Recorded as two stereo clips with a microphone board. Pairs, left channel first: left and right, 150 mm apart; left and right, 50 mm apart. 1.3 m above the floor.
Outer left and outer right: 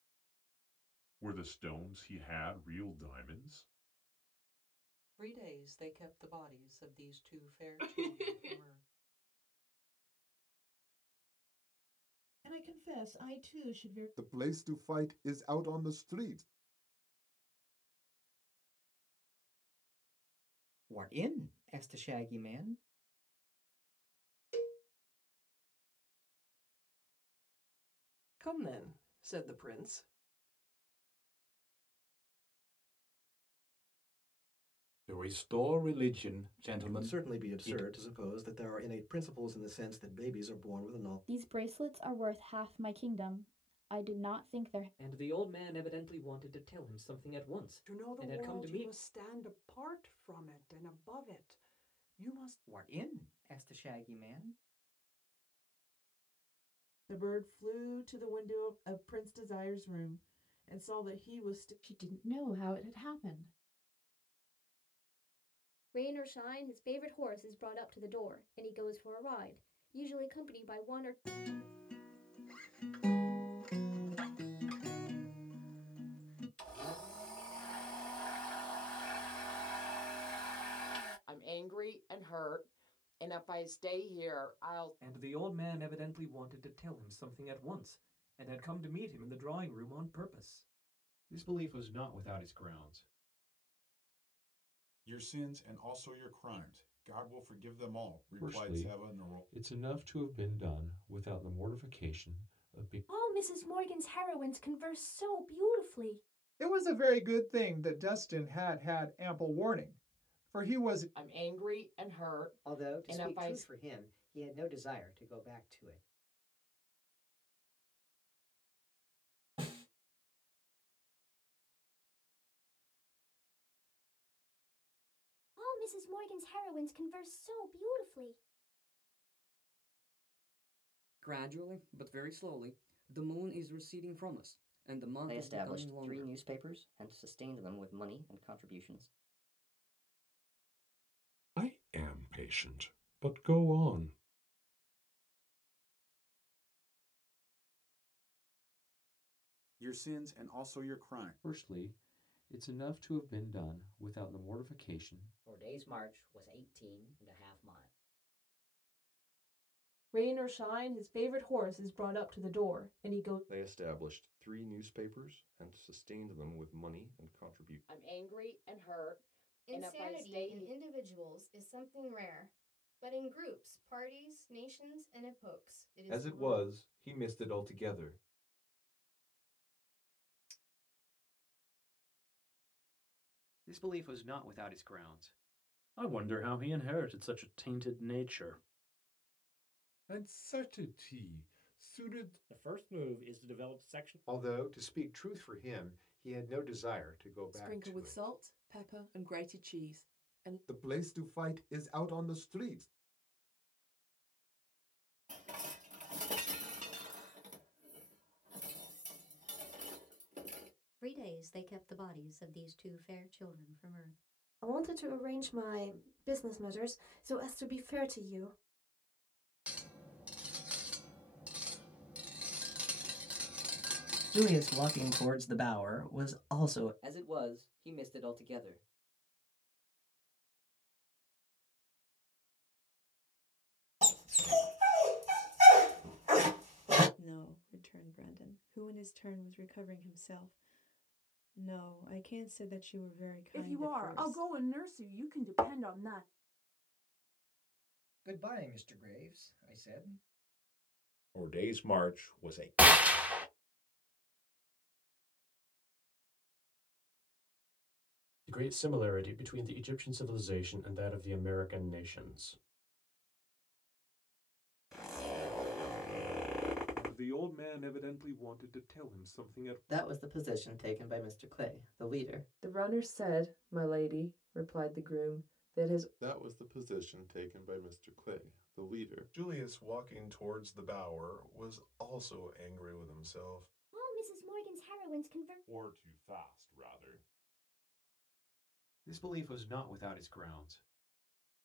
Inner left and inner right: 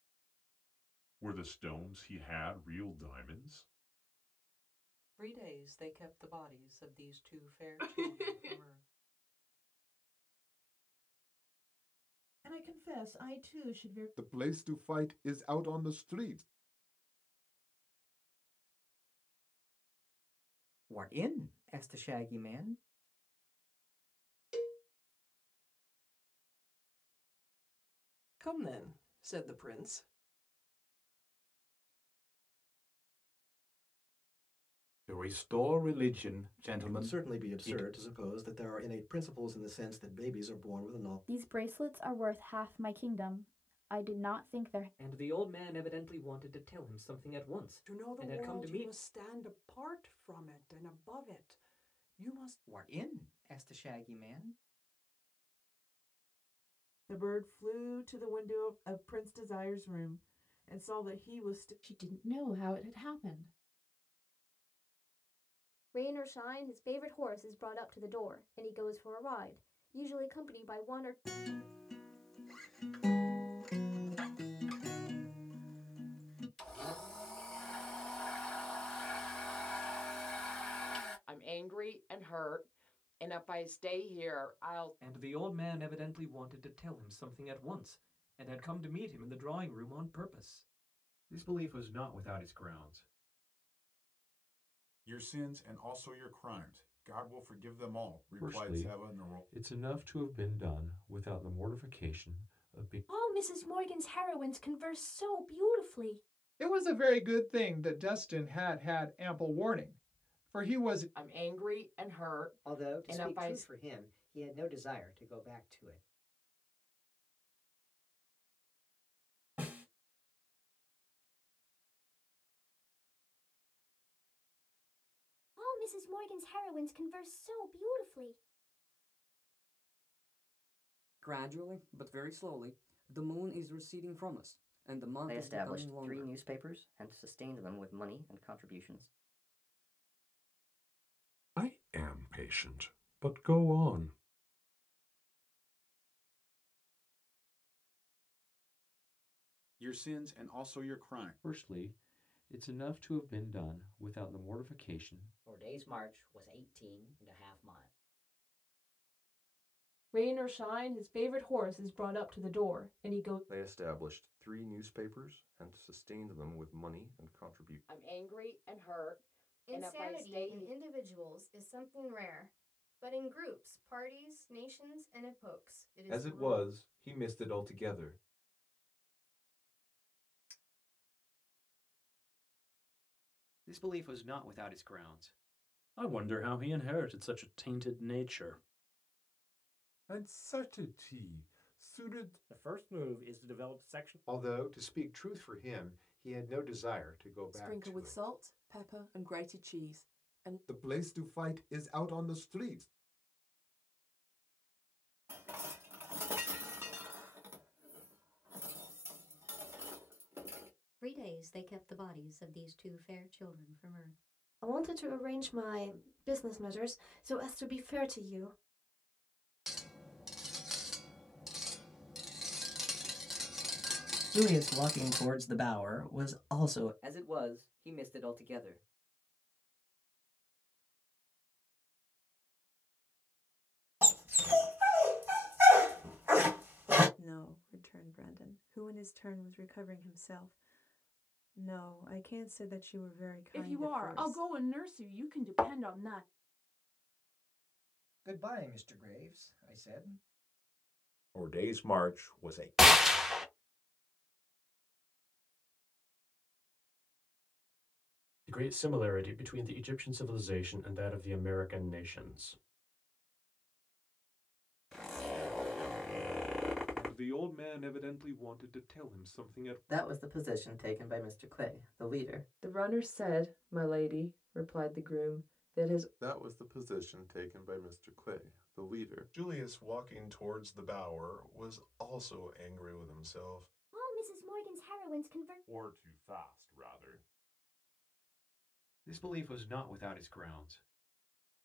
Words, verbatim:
Were the stones he had real diamonds? Three days they kept the bodies of these two fair children from earth. And I confess, I too should very. The place to fight is out on the street. What in? Asked the Shaggy Man. Come then, said the prince. To restore religion, gentlemen. It would certainly be absurd to suppose that there are innate principles in the sense that babies are born with a knowledge. These bracelets are worth half my kingdom. I did not think they're... And the old man evidently wanted to tell him something at once. To know the and world, come to you must stand apart from it and above it. You must... What in? Asked the Shaggy Man. The bird flew to the window of Prince Desire's room and saw that he was... St she didn't know how it had happened. Rain or shine, his favorite horse is brought up to the door, and he goes for a ride, usually accompanied by one or... I'm angry and hurt, and if I stay here, I'll... And the old man evidently wanted to tell him something at once, and had come to meet him in the drawing room on purpose. This belief was not without its grounds. Your sins and also your crimes, God will forgive them all, replied Savonarola. It's enough to have been done without the mortification of being... All Missus Morgan's heroines converse so beautifully. It was a very good thing that Dustin had had ample warning, for he was... I'm angry and hurt. Although, to speak truth for him, he had no desire to go back to it. Missus Morgan's heroines converse so beautifully. Gradually, but very slowly, the moon is receding from us, and the month they is established becoming longer. Three newspapers and sustained them with money and contributions. I am patient, but go on. Your sins and also your crime. Firstly, it's enough to have been done without the mortification. Our day's march was eighteen and a half miles. Rain or shine, his favorite horse is brought up to the door, and he goes... They established three newspapers and sustained them with money and contributions. I'm angry and hurt. Insanity stay... in individuals is something rare, but in groups, parties, nations, and epochs, it is... As it was, he missed it altogether. This belief was not without its grounds. I wonder how he inherited such a tainted nature. Uncertainty suited... The first move is to develop section... Although, to speak truth for him, he had no desire to go back Sprinkle to with it. Salt, pepper, and grated cheese. And the place to fight is out on the street. Three days they kept the bodies of these two fair children from earth. I wanted to arrange my business matters so as to be fair to you. Julius, walking towards the bower, was also... As it was, he missed it altogether. No, returned Brandon, who in his turn was recovering himself. No, I can't say that you were very kind. If you are, I'll go and nurse you. You can depend on that. Goodbye, Mister Graves, I said. Our day's march was a... The great similarity between the Egyptian civilization and that of the American nations. The old man evidently wanted to tell him something at... That was the position taken by Mister Clay, the leader. The runner said, my lady, replied the groom, that his... That was the position taken by Mister Clay, the leader. Julius, walking towards the bower, was also angry with himself. All Missus Morgan's heroines convert... Or too fast, rather. This belief was not without its grounds.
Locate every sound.
1.2 s a man speaking: 5° left (ahead or behind), 1.9 m
5.2 s a woman speaking: 40° right (ahead or behind), 1.8 m
7.8 s laughter: 50° right (ahead or behind), 0.9 m
12.4 s a woman speaking: 50° right (ahead or behind), 1.1 m
14.2 s a man speaking: 25° right (ahead or behind), 0.5 m
20.9 s a man speaking: 50° right (ahead or behind), 0.7 m
24.5 s a cowbell: 15° right (ahead or behind), 0.9 m
28.4 s a woman speaking: 5° right (ahead or behind), 1.0 m
35.1 s a man speaking: 35° right (ahead or behind), 0.8 m
36.9 s a man speaking: 5° right (ahead or behind), 1.2 m
41.3 s a woman speaking: 45° right (ahead or behind), 0.5 m
45.0 s a man speaking: 35° left (ahead or behind), 0.7 m
47.9 s a woman speaking: 5° left (ahead or behind), 1.0 m
52.7 s a man speaking: 10° right (ahead or behind), 1.0 m
57.1 s a woman speaking: 50° left (ahead or behind), 0.8 m
61.8 s a woman speaking: 5° left (ahead or behind), 1.3 m
65.9 s a woman speaking: 75° left (ahead or behind), 0.6 m
71.2 s a guitar: 5° left (ahead or behind), 0.6 m
76.6 s a blender: 5° left (ahead or behind), 1.4 m
81.3 s a woman speaking: 25° left (ahead or behind), 0.5 m
85.0 s a man speaking: 20° right (ahead or behind), 1.1 m
91.3 s a man speaking: 45° right (ahead or behind), 2 m
95.1 s a man speaking: 50° right (ahead or behind), 1.0 m
98.4 s a man speaking: 45° right (ahead or behind), 0.9 m
103.1 s a woman speaking: 10° left (ahead or behind), 1.3 m
106.6 s a woman speaking: 20° right (ahead or behind), 0.8 m
111.2 s a woman speaking: 40° right (ahead or behind), 1.3 m
112.7 s a man speaking: 5° left (ahead or behind), 1.5 m
119.6 s a snare drum: 35° right (ahead or behind), 1.3 m
125.6 s a woman speaking: 5° left (ahead or behind), 1.6 m
131.2 s a man speaking: 85° right, 0.7 m
135.3 s a man speaking: 40° right (ahead or behind), 0.6 m
141.6 s a man speaking: 50° right (ahead or behind), 0.6 m
149.8 s a man speaking: 20° right (ahead or behind), 0.6 m
151.4 s a man speaking: 30° left (ahead or behind), 0.6 m
155.5 s a man speaking: 10° left (ahead or behind), 1.8 m
160.1 s a woman speaking: 20° right (ahead or behind), 1.3 m
163.5 s a man speaking: 60° right (ahead or behind), 0.6 m
167.9 s a woman speaking: 40° left (ahead or behind), 0.6 m
169.7 s a woman speaking: 50° right (ahead or behind), 1.4 m
176.1 s a man speaking: 5° left (ahead or behind), 1.0 m
180.5 s a clink: 45° right (ahead or behind), 2.0 m
183.7 s a man speaking: 5° right (ahead or behind), 0.7 m
186.0 s a man speaking: 10° right (ahead or behind), 0.7 m
190.1 s a man speaking: 85° left, 0.7 m
192.5 s a man speaking: 60° right (ahead or behind), 0.6 m
194.3 s a man speaking: centre (ahead or behind), 1.0 m
197.5 s a woman speaking: 75° right (ahead or behind), 0.7 m
200.7 s a man speaking: 5° right (ahead or behind), 1.1 m
205.3 s dishes clattering: 55° right (ahead or behind), 0.9 m
211.0 s a woman speaking: centre (ahead or behind), 1.3 m
214.6 s a woman speaking: 15° right (ahead or behind), 1.5 m
219.7 s a clink: 10° right (ahead or behind), 0.7 m
224.3 s a man speaking: centre (ahead or behind), 0.5 m
227.0 s a man speaking: 40° right (ahead or behind), 0.9 m
234.0 s a dog barking: 45° right (ahead or behind), 1.4 m
237.2 s a woman speaking: 55° left (ahead or behind), 0.6 m
243.5 s a woman speaking: 20° right (ahead or behind), 0.8 m
245.6 s a thud: 20° right (ahead or behind), 1.0 m
248.2 s a man speaking: 80° right, 1.1 m
251.3 s a man speaking: 70° left (ahead or behind), 0.6 m
252.8 s a gunshot: 10° right (ahead or behind), 0.5 m
258.5 s a man speaking: 35° right (ahead or behind), 1.8 m
264.9 s a zipper: 5° right (ahead or behind), 1.9 m
266.9 s a man speaking: 20° left (ahead or behind), 0.5 m
269.9 s a man speaking: 45° right (ahead or behind), 1.7 m
272.6 s a woman speaking: 25° right (ahead or behind), 1.0 m
276.2 s a man speaking: 60° right (ahead or behind), 0.6 m
279.3 s a man speaking: 10° right (ahead or behind), 1.7 m
283.9 s a woman speaking: 50° right (ahead or behind), 0.5 m
285.7 s a man speaking: 50° right (ahead or behind), 1.0 m
289.1 s a man speaking: 25° left (ahead or behind), 1.1 m